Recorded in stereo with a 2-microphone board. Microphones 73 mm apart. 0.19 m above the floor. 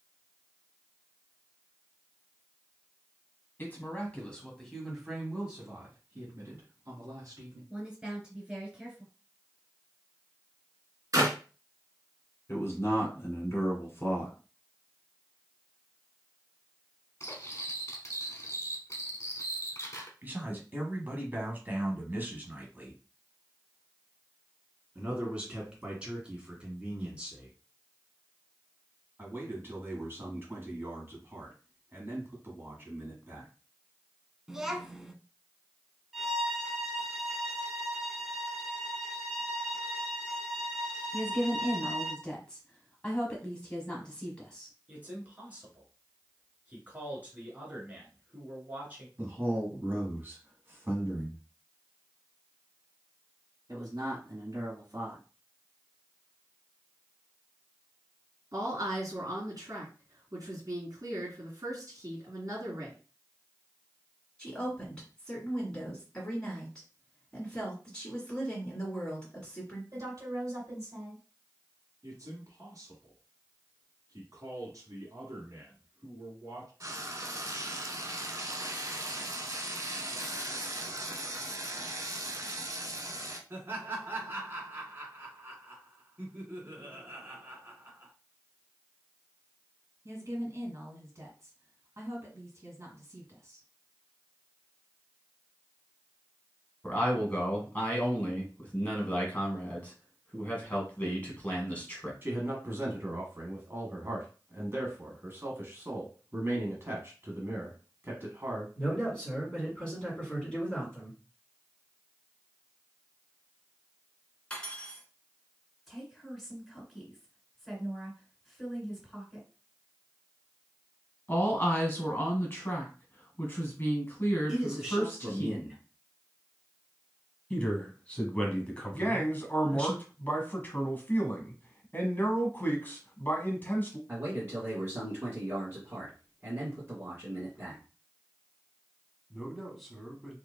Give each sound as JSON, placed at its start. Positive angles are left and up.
{"t": 3.6, "sound": "a woman speaking", "side_deg": 25, "distance_m": 1.6}
{"t": 7.7, "sound": "a woman speaking", "side_deg": -10, "distance_m": 2.5}
{"t": 11.1, "sound": "a clap", "side_deg": -50, "distance_m": 1.5}
{"t": 12.5, "sound": "a man speaking", "side_deg": 35, "distance_m": 2.0}
{"t": 17.2, "sound": "cutlery clinking", "side_deg": 40, "distance_m": 0.9}
{"t": 20.2, "sound": "a man speaking", "side_deg": -25, "distance_m": 1.2}
{"t": 24.9, "sound": "a man speaking", "side_deg": -15, "distance_m": 2.5}
{"t": 29.2, "sound": "a man speaking", "side_deg": -30, "distance_m": 1.8}
{"t": 34.5, "sound": "a child speaking", "side_deg": -5, "distance_m": 0.9}
{"t": 36.1, "sound": "a violin", "side_deg": -5, "distance_m": 2.5}
{"t": 41.1, "sound": "a woman speaking", "side_deg": 10, "distance_m": 1.5}
{"t": 44.9, "sound": "a man speaking", "side_deg": -20, "distance_m": 2.0}
{"t": 49.2, "sound": "a man speaking", "side_deg": -30, "distance_m": 1.6}
{"t": 53.7, "sound": "a man speaking", "side_deg": -50, "distance_m": 1.6}
{"t": 58.5, "sound": "a woman speaking", "side_deg": -55, "distance_m": 2.5}
{"t": 64.4, "sound": "a woman speaking", "side_deg": 10, "distance_m": 2.0}
{"t": 69.9, "sound": "a woman speaking", "side_deg": -50, "distance_m": 2.5}
{"t": 72.0, "sound": "a man speaking", "side_deg": -45, "distance_m": 1.4}
{"t": 76.8, "sound": "frying", "side_deg": -50, "distance_m": 0.6}
{"t": 83.5, "sound": "laughter", "side_deg": -30, "distance_m": 1.7}
{"t": 90.0, "sound": "a woman speaking", "side_deg": -40, "distance_m": 2.0}
{"t": 96.8, "sound": "a man speaking", "side_deg": 20, "distance_m": 1.8}
{"t": 102.2, "sound": "a man speaking", "side_deg": -35, "distance_m": 1.2}
{"t": 108.8, "sound": "a man speaking", "side_deg": 10, "distance_m": 2.0}
{"t": 114.5, "sound": "cutlery clinking", "side_deg": 15, "distance_m": 1.5}
{"t": 115.9, "sound": "a woman speaking", "side_deg": 0, "distance_m": 2.5}
{"t": 121.3, "sound": "a woman speaking", "side_deg": 30, "distance_m": 1.7}
{"t": 124.5, "sound": "a man speaking", "side_deg": -15, "distance_m": 2.0}
{"t": 127.5, "sound": "a man speaking", "side_deg": 15, "distance_m": 1.1}
{"t": 128.9, "sound": "a man speaking", "side_deg": 25, "distance_m": 1.1}
{"t": 134.1, "sound": "a man speaking", "side_deg": -35, "distance_m": 1.9}
{"t": 139.3, "sound": "a man speaking", "side_deg": 0, "distance_m": 1.2}